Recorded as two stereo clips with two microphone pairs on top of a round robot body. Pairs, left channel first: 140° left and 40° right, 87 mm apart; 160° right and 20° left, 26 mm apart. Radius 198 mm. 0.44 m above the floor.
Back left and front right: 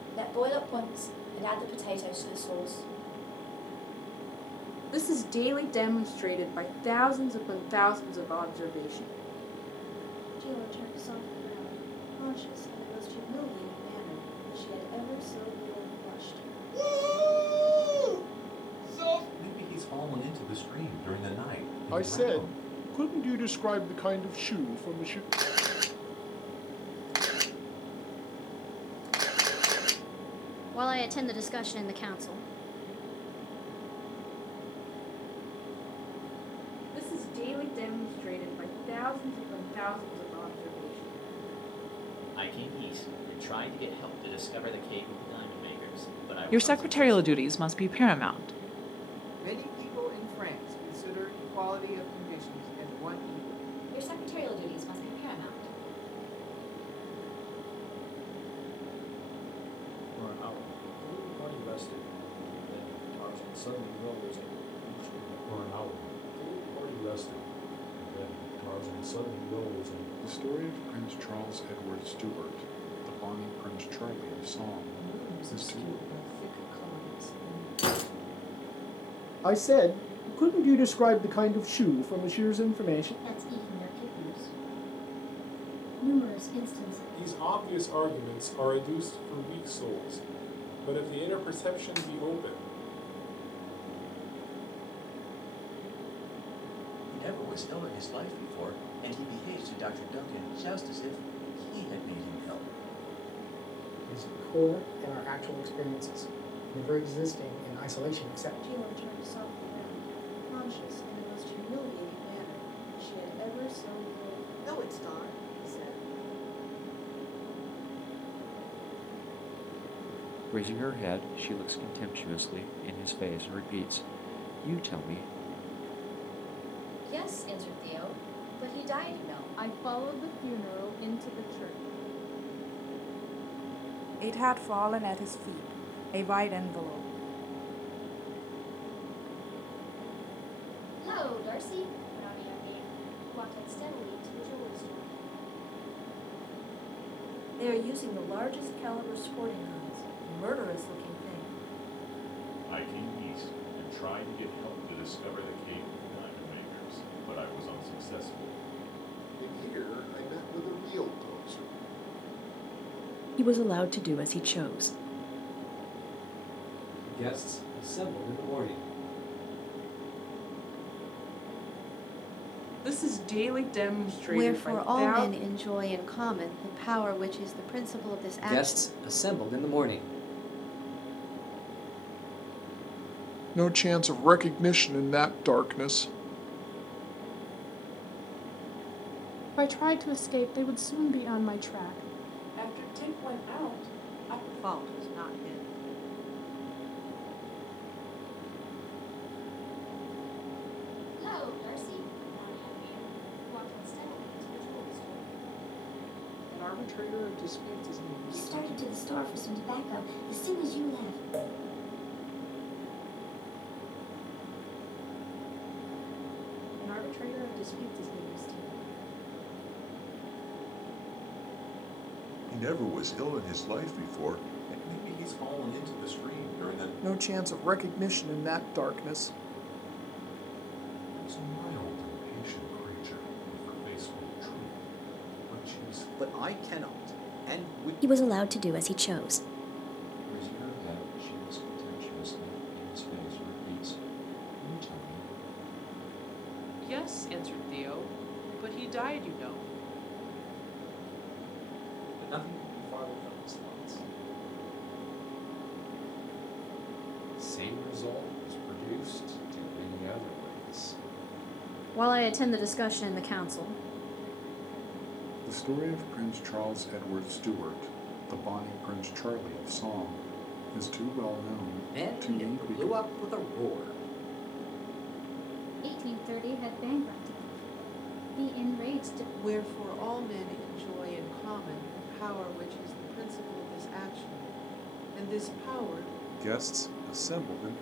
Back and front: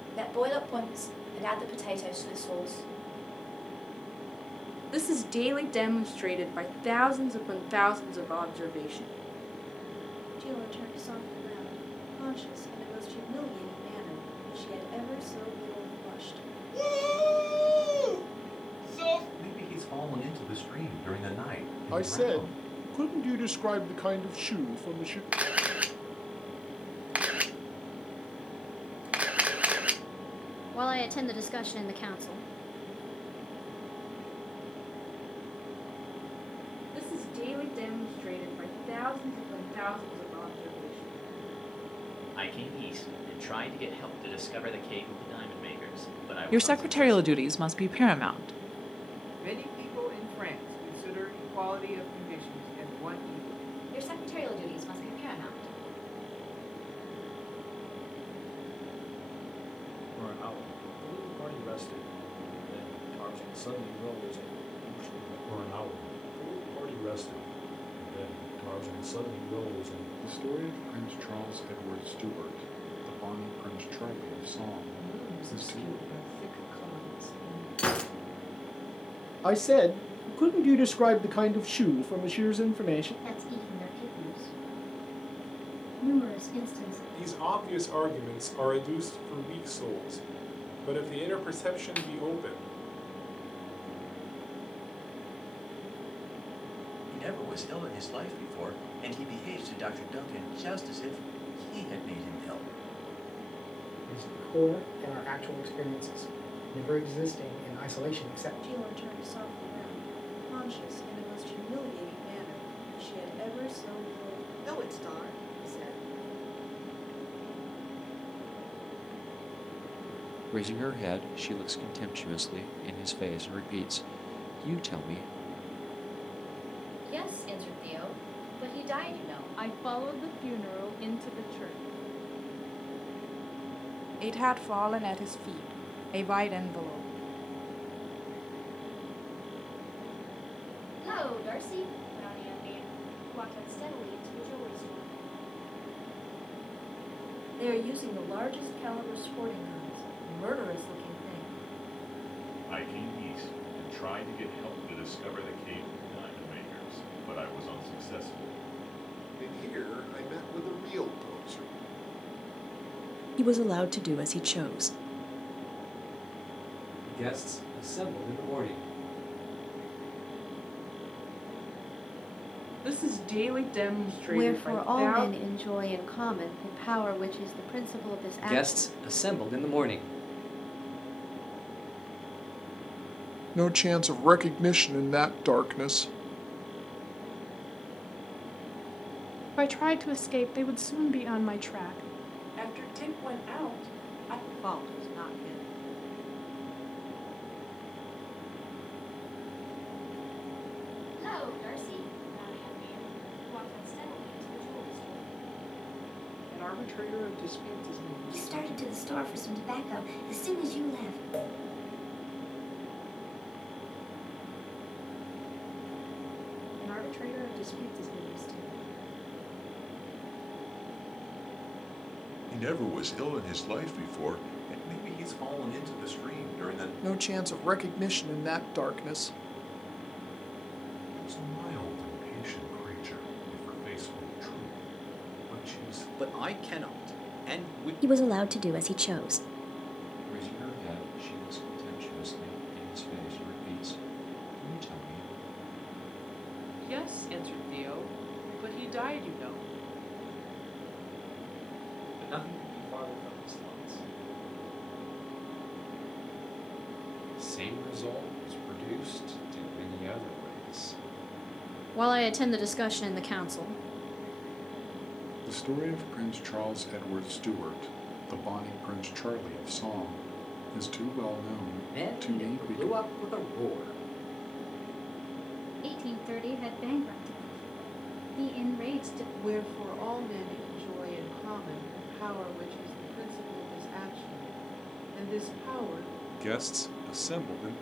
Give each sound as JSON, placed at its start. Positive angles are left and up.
{"t": 0.2, "sound": "a woman speaking", "azimuth_deg": 105, "distance_m": 3.0}
{"t": 4.9, "sound": "a woman speaking", "azimuth_deg": 95, "distance_m": 1.5}
{"t": 10.4, "sound": "a woman speaking", "azimuth_deg": 100, "distance_m": 3.0}
{"t": 16.7, "sound": "a shout", "azimuth_deg": -80, "distance_m": 2.5}
{"t": 19.4, "sound": "a man speaking", "azimuth_deg": 165, "distance_m": 4.0}
{"t": 21.9, "sound": "a man speaking", "azimuth_deg": 70, "distance_m": 1.2}
{"t": 25.3, "sound": "a camera shutter", "azimuth_deg": 0, "distance_m": 1.3}
{"t": 30.7, "sound": "a woman speaking", "azimuth_deg": -145, "distance_m": 0.9}
{"t": 36.9, "sound": "a woman speaking", "azimuth_deg": 75, "distance_m": 2.0}
{"t": 42.4, "sound": "a man speaking", "azimuth_deg": 145, "distance_m": 2.5}
{"t": 46.5, "sound": "a woman speaking", "azimuth_deg": 70, "distance_m": 0.8}
{"t": 49.4, "sound": "a man speaking", "azimuth_deg": 5, "distance_m": 1.9}
{"t": 53.9, "sound": "a woman speaking", "azimuth_deg": 155, "distance_m": 4.0}
{"t": 60.2, "sound": "a man speaking", "azimuth_deg": 140, "distance_m": 2.5}
{"t": 65.5, "sound": "a man speaking", "azimuth_deg": 110, "distance_m": 4.0}
{"t": 70.2, "sound": "a man speaking", "azimuth_deg": 40, "distance_m": 1.8}
{"t": 75.0, "sound": "a woman speaking", "azimuth_deg": 165, "distance_m": 3.5}
{"t": 77.8, "sound": "a gunshot", "azimuth_deg": 155, "distance_m": 1.5}
{"t": 79.4, "sound": "a man speaking", "azimuth_deg": 135, "distance_m": 0.9}
{"t": 83.2, "sound": "a woman speaking", "azimuth_deg": 170, "distance_m": 3.5}
{"t": 87.1, "sound": "a man speaking", "azimuth_deg": 125, "distance_m": 2.5}
{"t": 92.0, "sound": "a snare drum", "azimuth_deg": -170, "distance_m": 0.7}
{"t": 97.1, "sound": "a man speaking", "azimuth_deg": 110, "distance_m": 3.5}
{"t": 104.1, "sound": "a man speaking", "azimuth_deg": 180, "distance_m": 3.0}
{"t": 108.6, "sound": "a woman speaking", "azimuth_deg": 100, "distance_m": 3.0}
{"t": 114.7, "sound": "a man speaking", "azimuth_deg": 90, "distance_m": 3.0}
{"t": 120.5, "sound": "a man speaking", "azimuth_deg": 115, "distance_m": 0.7}
{"t": 127.0, "sound": "a woman speaking", "azimuth_deg": 15, "distance_m": 2.5}
{"t": 129.6, "sound": "a woman speaking", "azimuth_deg": 150, "distance_m": 0.9}
{"t": 134.2, "sound": "a woman speaking", "azimuth_deg": 0, "distance_m": 0.9}
{"t": 141.0, "sound": "a woman speaking", "azimuth_deg": 165, "distance_m": 4.0}
{"t": 147.6, "sound": "a woman speaking", "azimuth_deg": 25, "distance_m": 2.5}
{"t": 152.7, "sound": "a man speaking", "azimuth_deg": 155, "distance_m": 4.0}
{"t": 159.4, "sound": "a man speaking", "azimuth_deg": 115, "distance_m": 2.0}
{"t": 163.4, "sound": "a woman speaking", "azimuth_deg": 80, "distance_m": 0.9}
{"t": 167.1, "sound": "a man speaking", "azimuth_deg": 120, "distance_m": 2.0}
{"t": 172.8, "sound": "a woman speaking", "azimuth_deg": 45, "distance_m": 2.0}
{"t": 174.3, "sound": "a woman speaking", "azimuth_deg": -140, "distance_m": 1.1}
{"t": 178.4, "sound": "a man speaking", "azimuth_deg": 155, "distance_m": 1.5}
{"t": 183.6, "sound": "a woman speaking", "azimuth_deg": 65, "distance_m": 0.8}
{"t": 189.6, "sound": "a woman speaking", "azimuth_deg": 145, "distance_m": 1.0}
{"t": 192.6, "sound": "a woman speaking", "azimuth_deg": 105, "distance_m": 4.0}
{"t": 194.5, "sound": "a woman speaking", "azimuth_deg": -120, "distance_m": 1.1}
{"t": 201.2, "sound": "a woman speaking", "azimuth_deg": 165, "distance_m": 4.0}
{"t": 206.5, "sound": "a woman speaking", "azimuth_deg": 170, "distance_m": 1.8}
{"t": 208.3, "sound": "a woman speaking", "azimuth_deg": 105, "distance_m": 4.5}
{"t": 211.3, "sound": "a pop", "azimuth_deg": -105, "distance_m": 1.0}
{"t": 216.8, "sound": "a woman speaking", "azimuth_deg": -100, "distance_m": 2.0}
{"t": 222.5, "sound": "a man speaking", "azimuth_deg": -50, "distance_m": 1.1}
{"t": 224.8, "sound": "a man speaking", "azimuth_deg": 120, "distance_m": 3.5}
{"t": 227.0, "sound": "a woman speaking", "azimuth_deg": -55, "distance_m": 0.8}
{"t": 231.2, "sound": "a man speaking", "azimuth_deg": 110, "distance_m": 4.0}
{"t": 236.2, "sound": "a man speaking", "azimuth_deg": -25, "distance_m": 1.4}
{"t": 238.0, "sound": "a woman speaking", "azimuth_deg": 55, "distance_m": 0.8}
{"t": 240.3, "sound": "a man speaking", "azimuth_deg": 120, "distance_m": 4.0}
{"t": 246.8, "sound": "a woman speaking", "azimuth_deg": 40, "distance_m": 1.5}
{"t": 252.2, "sound": "a man speaking", "azimuth_deg": -15, "distance_m": 2.5}
{"t": 257.4, "sound": "a man speaking", "azimuth_deg": 95, "distance_m": 2.5}
{"t": 261.9, "sound": "a woman speaking", "azimuth_deg": 110, "distance_m": 1.0}
{"t": 265.5, "sound": "a man speaking", "azimuth_deg": -80, "distance_m": 1.7}
{"t": 271.9, "sound": "a man speaking", "azimuth_deg": -135, "distance_m": 2.0}
{"t": 275.8, "sound": "a woman speaking", "azimuth_deg": -20, "distance_m": 1.7}
{"t": 279.3, "sound": "a woman speaking", "azimuth_deg": 55, "distance_m": 2.5}
{"t": 286.3, "sound": "a man speaking", "azimuth_deg": -50, "distance_m": 0.7}